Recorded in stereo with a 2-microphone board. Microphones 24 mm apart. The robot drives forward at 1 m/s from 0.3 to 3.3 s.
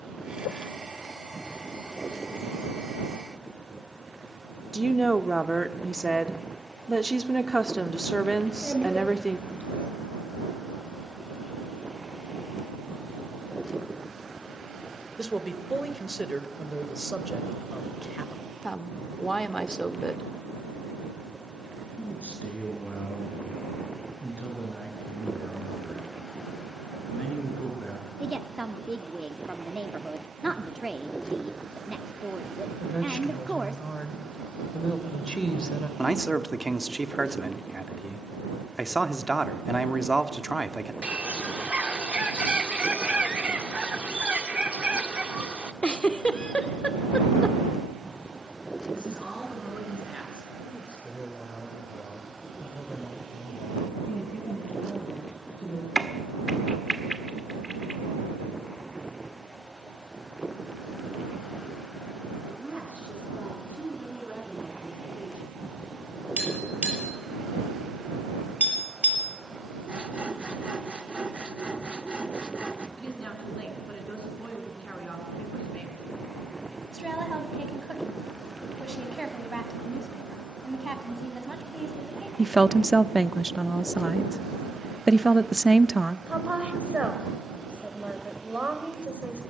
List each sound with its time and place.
4.7 s a woman speaking: 15° left (ahead or behind), 0.9 m
8.4 s a child speaking: 55° right (ahead or behind), 7 m
15.2 s a man speaking: 5° right (ahead or behind), 1.8 m
18.6 s a woman speaking: 40° left (ahead or behind), 1.1 m
22.0 s a man speaking: 65° left (ahead or behind), 7 m
28.2 s a woman speaking: 35° right (ahead or behind), 0.8 m
32.8 s a woman speaking: 40° left (ahead or behind), 2.5 m
36.0 s a man speaking: 20° left (ahead or behind), 1.2 m
41.0 s a bird: 60° right (ahead or behind), 0.9 m
45.8 s a giggle: 50° left (ahead or behind), 1.4 m
48.9 s a man speaking: 40° right (ahead or behind), 8 m
50.6 s a man speaking: 65° left (ahead or behind), 2.5 m
54.0 s a woman speaking: 65° left (ahead or behind), 8 m
56.0 s a crack: 15° left (ahead or behind), 1.8 m
62.4 s a woman speaking: 80° right, 5.5 m
66.4 s tapping: 80° right, 7 m
69.9 s sawing: 50° right (ahead or behind), 1.4 m
73.0 s a woman speaking: 50° left (ahead or behind), 7.5 m
76.9 s a woman speaking: 10° right (ahead or behind), 3.5 m
82.4 s a woman speaking: 5° right (ahead or behind), 0.6 m
86.3 s a woman speaking: 55° right (ahead or behind), 3 m